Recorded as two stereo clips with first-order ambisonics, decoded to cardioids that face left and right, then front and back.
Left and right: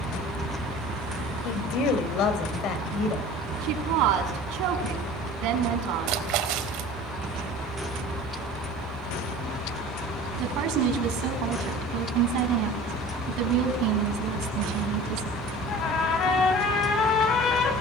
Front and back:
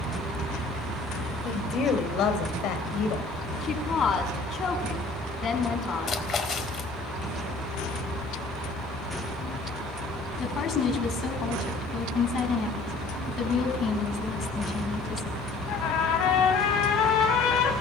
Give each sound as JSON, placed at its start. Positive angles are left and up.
{"t": 1.4, "sound": "a woman speaking", "azimuth_deg": 55, "distance_m": 4.5}
{"t": 3.6, "sound": "a woman speaking", "azimuth_deg": -60, "distance_m": 7.5}
{"t": 6.1, "sound": "a splash", "azimuth_deg": -65, "distance_m": 3.5}
{"t": 10.4, "sound": "a woman speaking", "azimuth_deg": -60, "distance_m": 6.0}
{"t": 15.7, "sound": "a trumpet", "azimuth_deg": 35, "distance_m": 6.0}